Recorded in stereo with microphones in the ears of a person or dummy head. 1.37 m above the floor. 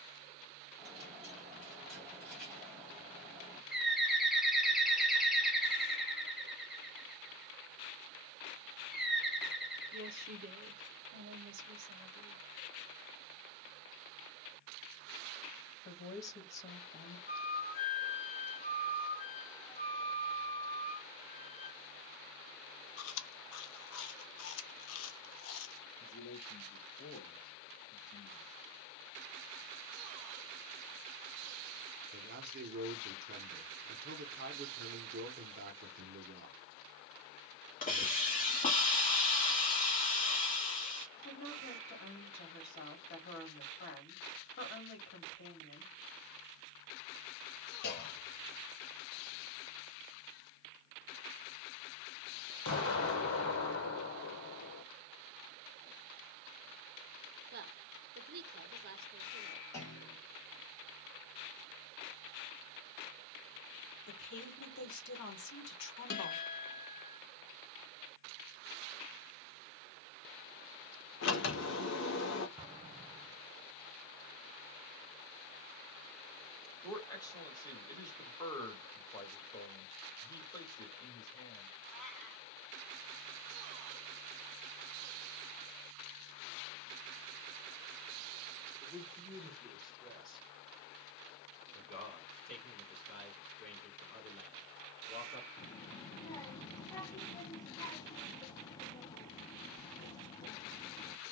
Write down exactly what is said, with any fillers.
Yes, she did. Oh, Miss Wasabi. Her voice is so funny. As you mentioned before, the nasty roads were trembling until the tide returning drove them back within the rock. Did not like to own to herself that her only friend, her only companion, well, the Glee Club was last Thursday night. The pavement they stood on seemed to tremble. Your Excellency, it is the bird, replied the Victorian, and he placed it in his hand. It was beautifully expressed. The gods, taking the disguise of strangers from other lands, walk up to you.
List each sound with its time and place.
0.8 s a dropped coin: 5° left (ahead or behind), 1.0 m
3.7 s a bird: centre (ahead or behind), 0.6 m
9.9 s a woman speaking: 40° right (ahead or behind), 0.6 m
15.8 s a woman speaking: 30° left (ahead or behind), 1.4 m
17.3 s a flute: 40° left (ahead or behind), 0.9 m
23.0 s chewing: 75° left (ahead or behind), 0.7 m
26.0 s a man speaking: 35° left (ahead or behind), 0.7 m
32.1 s a man speaking: 55° right (ahead or behind), 1.0 m
37.8 s a hiss: 40° left (ahead or behind), 1.2 m
41.2 s a woman speaking: 55° left (ahead or behind), 1.4 m
47.8 s a clunk: 55° left (ahead or behind), 1.0 m
52.6 s an explosion: 70° left (ahead or behind), 1.1 m
57.5 s a woman speaking: 50° right (ahead or behind), 0.6 m
59.7 s a clunk: 20° left (ahead or behind), 1.3 m
64.1 s a woman speaking: 70° left (ahead or behind), 1.1 m
66.1 s a guitar: 50° left (ahead or behind), 1.0 m
71.2 s a sliding door: 75° left (ahead or behind), 0.7 m
72.6 s an explosion: 30° right (ahead or behind), 0.7 m
76.8 s a man speaking: 20° left (ahead or behind), 1.4 m
81.9 s a cat meowing: centre (ahead or behind), 1.2 m
88.8 s a man speaking: centre (ahead or behind), 0.9 m
91.7 s a man speaking: 55° left (ahead or behind), 1.7 m
95.6 s a child speaking: 20° left (ahead or behind), 0.5 m